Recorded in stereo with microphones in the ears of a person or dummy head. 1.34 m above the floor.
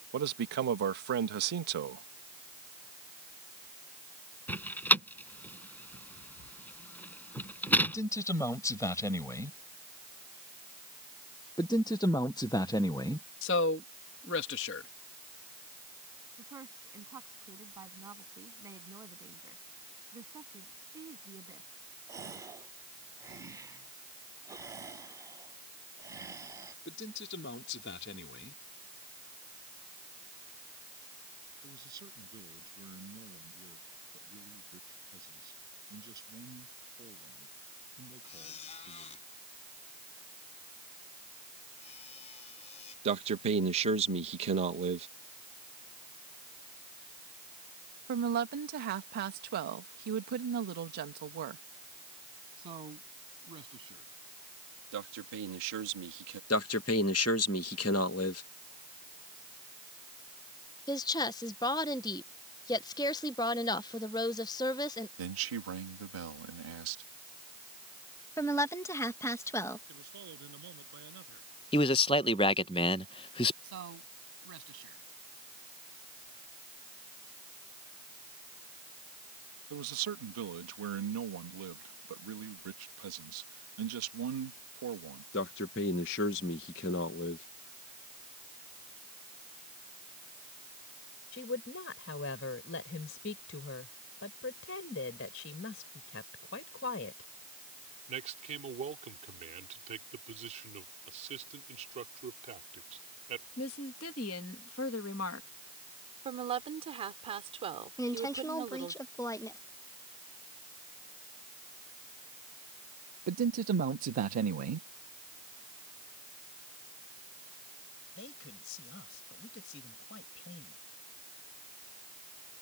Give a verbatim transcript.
What has become of our friend Jacinto? Didn't it amount to that anyway? But didn't it amount to that anyway? So, rest assured. The first, intoxicated by the novelty, may ignore the danger. The second sees the abyss. But didn't it amount to that anyway? There was a certain village where no one lived but really rich peasants, and just one poor one, whom they called the Wolf. Doctor Payne assures me he cannot live. From eleven to half past twelve, he would put in a little gentle work. So, rest assured. Doctor Payne assures me he can. Doctor Payne assures me he cannot live. His chest is broad and deep, yet scarcely broad enough for the rows of service and... Then she rang the bell and asked, From eleven to half past twelve. It was followed in a moment by another. He was a slightly ragged man whose... So, rest assured. There was a certain village wherein no one lived but really rich peasants, and just one poor one. Doctor Payne assures me he cannot live. She would not, however, let him speak to her, but pretended that she must be kept quite quiet. Next came a welcome command to take the position of assistant instructor of tactics at... Missus Vivian further remarked, From eleven to half past twelve... An intentional breach little... of politeness. But didn't it amount to that anyway? They couldn't see us, but we could see them quite plainly.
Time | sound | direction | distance
0.1 | a man speaking | 55° right (ahead or behind) | ?
4.5 | a door slam | 10° left (ahead or behind) | ?
7.8 | a man speaking | 20° left (ahead or behind) | ?
11.6 | a man speaking | 20° left (ahead or behind) | ?
13.4 | a man speaking | 75° left (ahead or behind) | ?
16.4 | a woman speaking | 20° right (ahead or behind) | ?
22.1 | a gasp | 20° right (ahead or behind) | ?
26.9 | a man speaking | 65° left (ahead or behind) | ?
31.6 | a man speaking | 20° right (ahead or behind) | ?
38.2 | a squeak | 35° left (ahead or behind) | ?
43.0 | a man speaking | 35° right (ahead or behind) | ?
48.1 | a woman speaking | 55° right (ahead or behind) | ?
52.6 | a man speaking | 30° right (ahead or behind) | ?
54.9 | a man speaking | 75° right (ahead or behind) | ?
56.5 | a man speaking | 80° left | ?
60.9 | a woman speaking | 25° left (ahead or behind) | ?
65.2 | a man speaking | 75° right (ahead or behind) | ?
68.4 | a woman speaking | 15° left (ahead or behind) | ?
69.9 | a man speaking | 60° right (ahead or behind) | ?
71.7 | a man speaking | 30° left (ahead or behind) | ?
73.6 | a man speaking | 70° right (ahead or behind) | ?
79.7 | a man speaking | 85° right | ?
85.3 | a man speaking | 75° left (ahead or behind) | ?
91.3 | a woman speaking | 70° left (ahead or behind) | ?
98.1 | a man speaking | 40° right (ahead or behind) | ?
103.6 | a woman speaking | 90° left | ?
106.2 | a woman speaking | 35° right (ahead or behind) | ?
108.0 | a woman speaking | 15° left (ahead or behind) | ?
113.3 | a man speaking | 50° right (ahead or behind) | ?
118.2 | a man speaking | 80° left | ?